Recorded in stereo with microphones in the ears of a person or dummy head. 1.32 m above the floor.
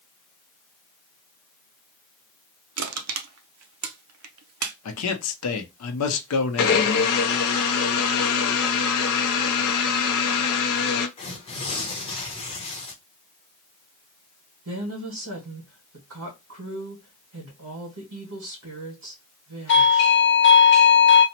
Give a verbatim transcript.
I can't stay. I must go now. Then of a sudden the cock crew and all the evil spirits vanished.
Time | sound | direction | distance
2.8 | crushing | 85° right | 0.5 m
4.8 | a man speaking | 80° left | 0.7 m
6.6 | a blender | 75° left (ahead or behind) | 0.6 m
11.2 | tearing paper | 30° left (ahead or behind) | 0.7 m
14.7 | a woman speaking | 70° right (ahead or behind) | 1.5 m
19.7 | a doorbell | 50° left (ahead or behind) | 0.8 m